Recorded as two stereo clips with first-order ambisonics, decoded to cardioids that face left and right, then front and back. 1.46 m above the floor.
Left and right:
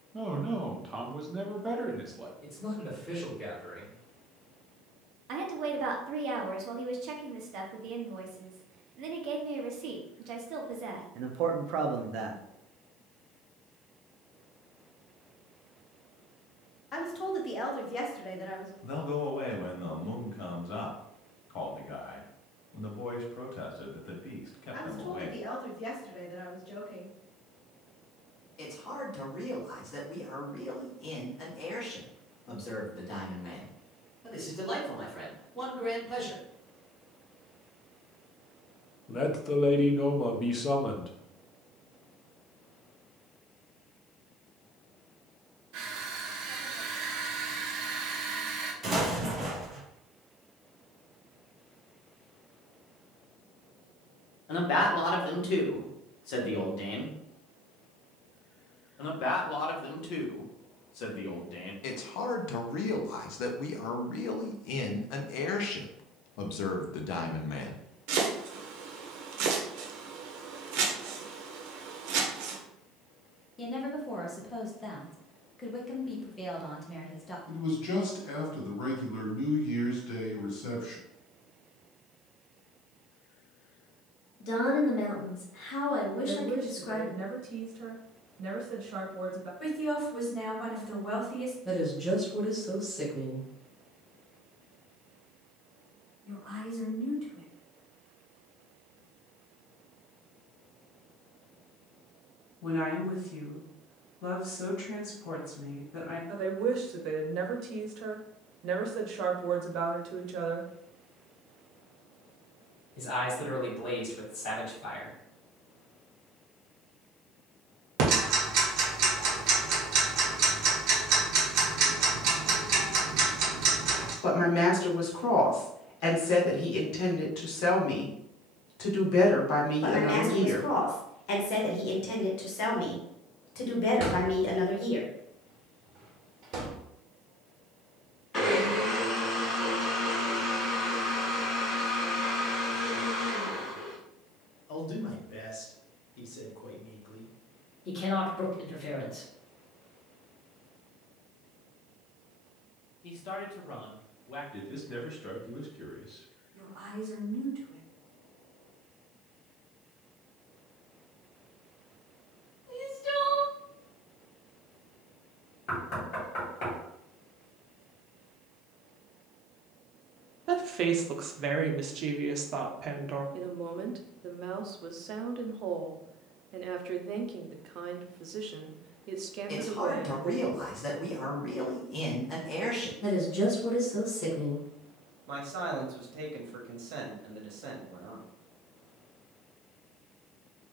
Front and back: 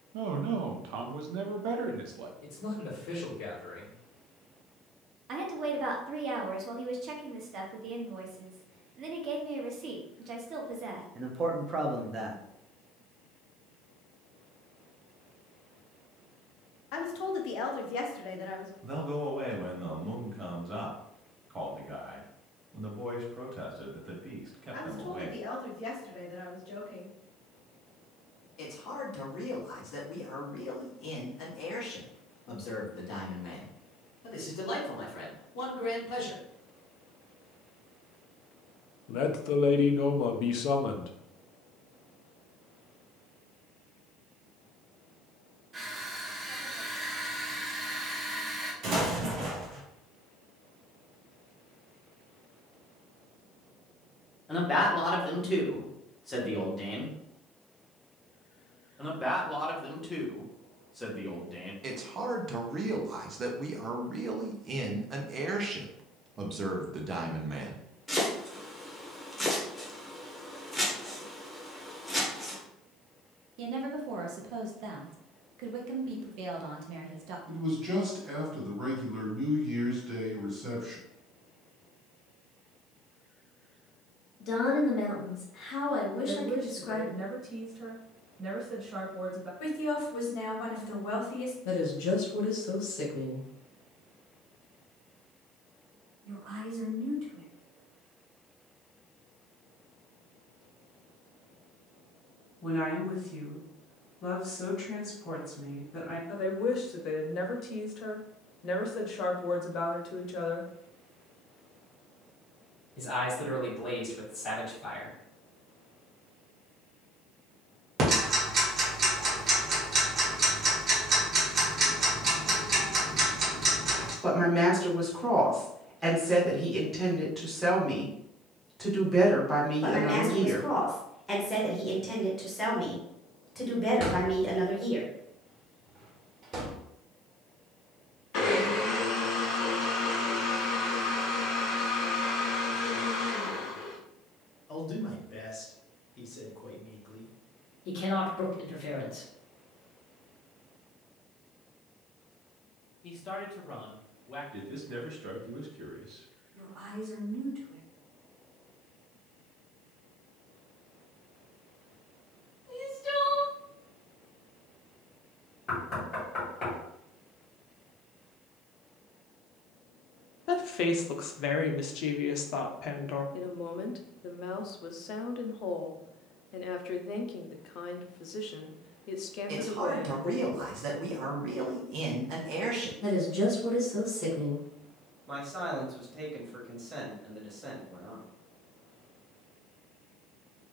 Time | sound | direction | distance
0.1 | a man speaking | 175° right | 0.8 m
2.4 | a man speaking | 20° left | 1.6 m
5.3 | a woman speaking | 130° right | 0.9 m
11.2 | a man speaking | 115° right | 0.6 m
16.9 | a woman speaking | 25° left | 0.8 m
18.8 | a man speaking | 110° left | 1.2 m
24.7 | a woman speaking | 35° left | 1.7 m
28.6 | a man speaking | 45° left | 1.5 m
34.2 | a man speaking | 10° left | 1.9 m
39.1 | a man speaking | 25° left | 0.6 m
45.7 | crushing | 105° right | 0.6 m
48.8 | an explosion | 160° right | 1.8 m
54.5 | a man speaking | 80° left | 1.1 m
59.0 | a man speaking | 85° left | 0.9 m
61.8 | a man speaking | 115° left | 0.6 m
68.1 | chopping | 90° right | 0.8 m
73.6 | a woman speaking | 160° left | 0.8 m
77.5 | a man speaking | 110° left | 1.2 m
84.4 | a woman speaking | 60° left | 1.3 m
86.2 | a woman speaking | 115° right | 1.5 m
89.6 | a woman speaking | 10° left | 1.7 m
91.7 | a woman speaking | straight ahead | 1.4 m
96.2 | a woman speaking | 140° right | 1.3 m
102.6 | a woman speaking | 60° left | 2 m
106.3 | a woman speaking | 50° right | 0.7 m
113.0 | a man speaking | 65° left | 1.9 m
118.0 | ticking | 120° right | 1.2 m
124.2 | a woman speaking | 95° left | 1.1 m
129.8 | a woman speaking | 90° left | 1.2 m
134.0 | a thud | 125° right | 1.3 m
138.3 | a blender | 35° left | 1.5 m
144.7 | a man speaking | 65° left | 1.2 m
147.8 | a woman speaking | 25° left | 1.4 m
153.0 | a man speaking | 65° left | 1.3 m
154.5 | a man speaking | 145° left | 1.2 m
156.5 | a woman speaking | 120° right | 1.0 m
162.7 | crying | 55° left | 2.0 m
165.7 | knocking | 65° left | 2 m
170.5 | a woman speaking | 40° right | 0.6 m
173.3 | a woman speaking | 45° right | 0.5 m
179.5 | a man speaking | 160° left | 0.8 m
183.0 | a woman speaking | 70° left | 2 m
185.3 | a man speaking | 105° right | 1.1 m